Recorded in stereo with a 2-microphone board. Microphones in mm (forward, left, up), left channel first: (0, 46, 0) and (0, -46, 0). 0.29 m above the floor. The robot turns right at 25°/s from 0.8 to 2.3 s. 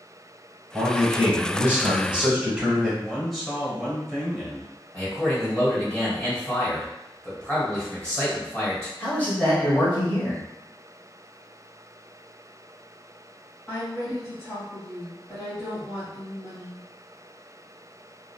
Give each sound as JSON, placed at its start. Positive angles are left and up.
{"t": 0.7, "sound": "a man speaking", "side_deg": -25, "distance_m": 1.1}
{"t": 3.0, "sound": "a man speaking", "side_deg": 0, "distance_m": 1.0}
{"t": 4.9, "sound": "a man speaking", "side_deg": 15, "distance_m": 1.8}
{"t": 9.0, "sound": "a man speaking", "side_deg": 20, "distance_m": 1.3}
{"t": 13.7, "sound": "a woman speaking", "side_deg": 15, "distance_m": 1.4}